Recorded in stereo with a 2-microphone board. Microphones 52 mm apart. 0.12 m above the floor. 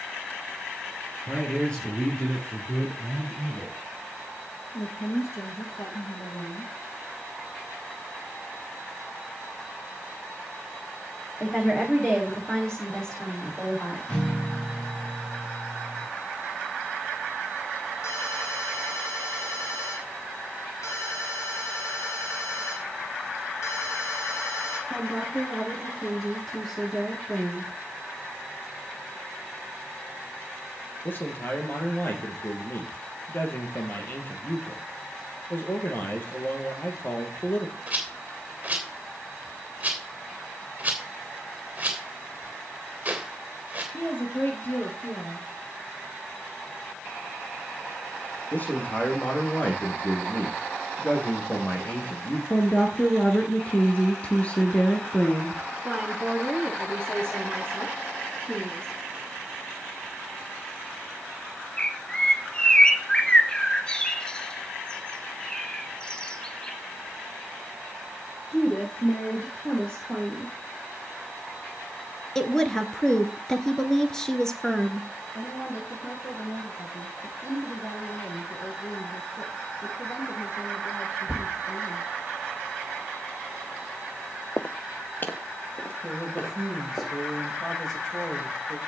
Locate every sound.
1.3 s a man speaking: 20° left (ahead or behind), 2.5 m
4.7 s a woman speaking: 65° left (ahead or behind), 3 m
11.4 s a woman speaking: 15° left (ahead or behind), 6 m
14.1 s a guitar: 20° left (ahead or behind), 5 m
18.0 s a ringtone: 65° left (ahead or behind), 3 m
24.9 s a woman speaking: 5° left (ahead or behind), 6 m
31.1 s a man speaking: 45° left (ahead or behind), 3.5 m
37.9 s a rattle: 30° right (ahead or behind), 3.5 m
43.9 s a woman speaking: 40° left (ahead or behind), 3 m
48.5 s a man speaking: 40° left (ahead or behind), 4.5 m
52.5 s a woman speaking: 25° left (ahead or behind), 1.6 m
55.7 s a woman speaking: 20° left (ahead or behind), 7 m
61.8 s a bird: 15° left (ahead or behind), 1.6 m
68.5 s a woman speaking: 20° left (ahead or behind), 2.5 m
72.3 s a woman speaking: 10° left (ahead or behind), 1.4 m
75.3 s a woman speaking: 60° left (ahead or behind), 3 m
81.3 s a thud: 25° right (ahead or behind), 3 m
84.6 s footsteps: 45° left (ahead or behind), 0.6 m; by 87.0 s 35° left (ahead or behind), 4.5 m
86.0 s a man speaking: 5° left (ahead or behind), 7 m